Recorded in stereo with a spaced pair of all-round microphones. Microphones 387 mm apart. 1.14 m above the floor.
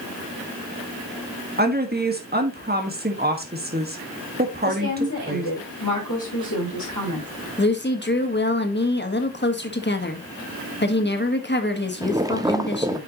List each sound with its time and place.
1.6 s a woman speaking: 25° right (ahead or behind), 1.5 m
4.6 s a woman speaking: 50° left (ahead or behind), 4 m
7.6 s a woman speaking: 30° left (ahead or behind), 1.4 m
12.0 s boiling: 10° right (ahead or behind), 0.8 m